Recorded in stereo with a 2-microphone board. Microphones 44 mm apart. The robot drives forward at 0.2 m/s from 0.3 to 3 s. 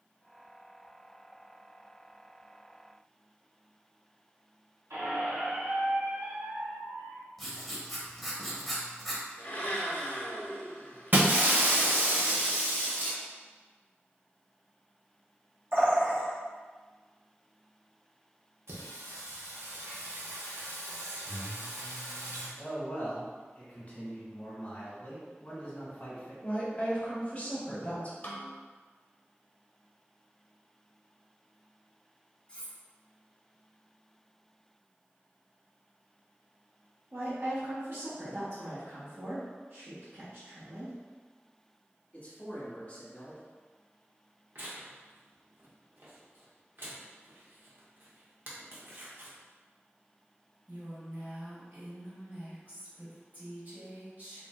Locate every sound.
4.9 s a squeak: 70° right (ahead or behind), 1.5 m
7.4 s writing: 5° left (ahead or behind), 0.6 m
9.4 s a blender: 50° left (ahead or behind), 0.6 m
11.1 s breaking glass: 45° right (ahead or behind), 0.7 m
15.7 s a bird: 60° right (ahead or behind), 1.0 m
18.7 s singing: 75° right (ahead or behind), 0.8 m
22.6 s a man speaking: 35° left (ahead or behind), 0.9 m
26.4 s a woman speaking: 30° left (ahead or behind), 0.9 m
28.2 s a snare drum: 40° left (ahead or behind), 0.7 m
32.5 s cutlery clinking: 25° left (ahead or behind), 0.6 m
37.1 s a woman speaking: 60° right (ahead or behind), 1.3 m
42.1 s a man speaking: 30° left (ahead or behind), 1.2 m
44.5 s tearing paper: 50° right (ahead or behind), 0.7 m
50.7 s a woman speaking: 40° right (ahead or behind), 1.3 m